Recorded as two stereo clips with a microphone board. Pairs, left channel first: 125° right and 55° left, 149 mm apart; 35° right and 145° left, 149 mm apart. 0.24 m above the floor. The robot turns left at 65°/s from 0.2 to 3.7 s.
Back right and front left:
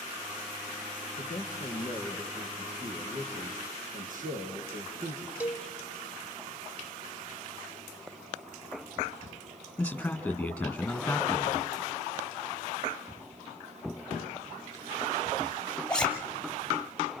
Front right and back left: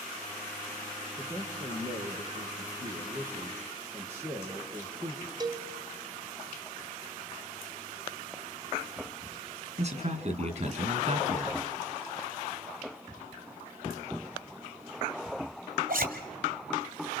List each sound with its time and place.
1.2 s a man speaking: 120° right, 3 m; by 5.3 s 75° left, 3 m
5.4 s a cowbell: 125° left, 1.3 m
9.8 s a man speaking: 155° left, 2.5 m
15.9 s a zipper: 150° left, 2.0 m